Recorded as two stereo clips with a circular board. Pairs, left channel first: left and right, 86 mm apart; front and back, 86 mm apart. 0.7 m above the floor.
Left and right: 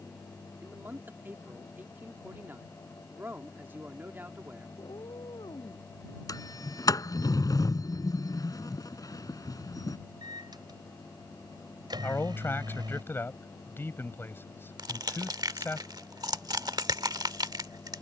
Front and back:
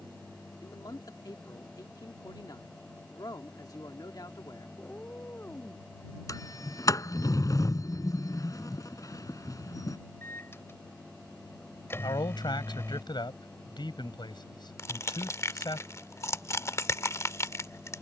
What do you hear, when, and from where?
0.6 s a man speaking: 30° right
4.8 s a cat meowing: 65° left
6.3 s a sliding door: 45° left
10.2 s a microwave: 60° right
12.0 s a man speaking: 25° left
14.8 s crushing: 55° right